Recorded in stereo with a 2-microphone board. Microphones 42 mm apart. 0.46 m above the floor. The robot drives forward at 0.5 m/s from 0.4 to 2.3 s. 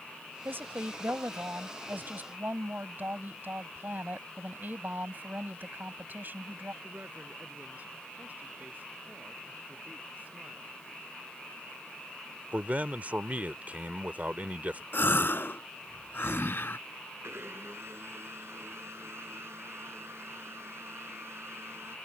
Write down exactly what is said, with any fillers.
Physically, they'll live on as just one more dog-eat-dog planet with an A-bomb for any of the competition who dropped. The Reverend Edwin's frosty-faced thought with a deep smile. For them and for me it came without any difficulty.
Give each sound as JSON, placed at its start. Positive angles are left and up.
{"t": 0.5, "sound": "a woman speaking", "side_deg": -60}
{"t": 6.8, "sound": "a woman speaking", "side_deg": -40}
{"t": 12.5, "sound": "a man speaking", "side_deg": -40}
{"t": 14.9, "sound": "a gasp", "side_deg": 60}
{"t": 17.2, "sound": "a blender", "side_deg": -80}